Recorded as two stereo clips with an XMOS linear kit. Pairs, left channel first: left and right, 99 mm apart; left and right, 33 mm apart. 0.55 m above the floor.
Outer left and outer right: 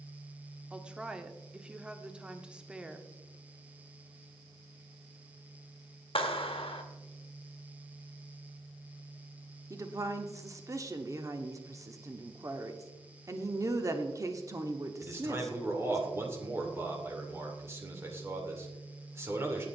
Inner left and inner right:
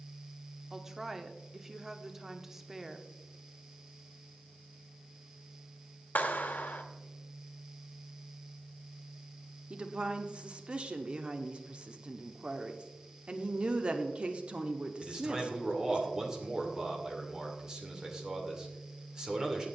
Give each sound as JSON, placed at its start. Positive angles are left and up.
{"t": 0.7, "sound": "a woman speaking", "side_deg": -10, "distance_m": 0.9}
{"t": 6.2, "sound": "a clap", "side_deg": 65, "distance_m": 1.3}
{"t": 9.7, "sound": "a woman speaking", "side_deg": -35, "distance_m": 1.0}
{"t": 15.0, "sound": "a man speaking", "side_deg": -25, "distance_m": 2.0}